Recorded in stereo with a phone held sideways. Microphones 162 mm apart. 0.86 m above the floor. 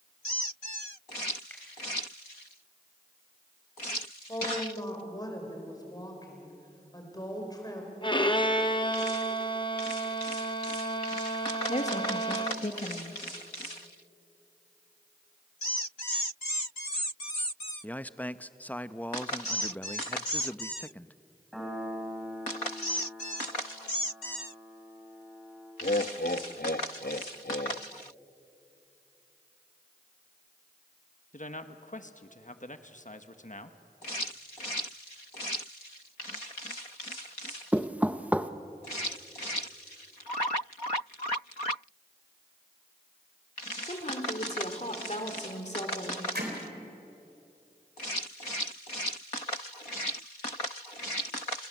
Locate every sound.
1.5 s a finger snap: 10° left (ahead or behind), 4 m
4.3 s a woman speaking: 25° left (ahead or behind), 4.5 m
8.0 s a violin: 30° left (ahead or behind), 0.9 m
11.7 s a woman speaking: 45° left (ahead or behind), 1.4 m
17.8 s a man speaking: 10° left (ahead or behind), 0.5 m
21.5 s a piano: centre (ahead or behind), 7 m
25.8 s laughter: 65° left (ahead or behind), 0.8 m
31.3 s a man speaking: 50° left (ahead or behind), 1.1 m
37.7 s knocking: 10° right (ahead or behind), 0.7 m
43.9 s a woman speaking: 45° left (ahead or behind), 2.5 m
46.4 s hammering: 80° right, 3.5 m